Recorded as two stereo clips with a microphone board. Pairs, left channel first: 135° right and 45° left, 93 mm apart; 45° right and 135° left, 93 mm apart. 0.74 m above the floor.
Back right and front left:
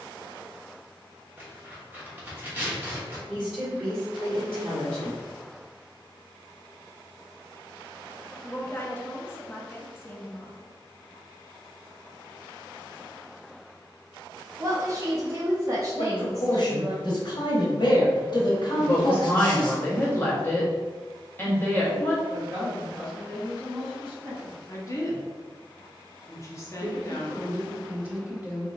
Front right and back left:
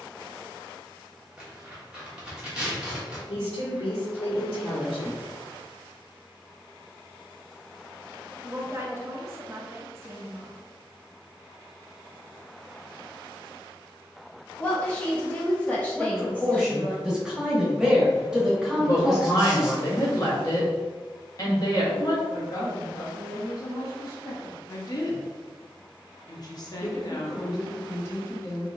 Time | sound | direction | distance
1.4 | tearing paper | 75° left | 1.1 m
3.3 | a woman speaking | 55° right | 1.6 m
8.4 | a woman speaking | 175° left | 0.7 m
14.6 | a woman speaking | 20° left | 0.7 m
15.9 | a man speaking | 145° right | 1.1 m
18.8 | a woman speaking | 80° right | 1.4 m
22.3 | a woman speaking | 35° right | 1.3 m
24.7 | a woman speaking | 85° right | 0.8 m
26.8 | a woman speaking | 15° right | 1.0 m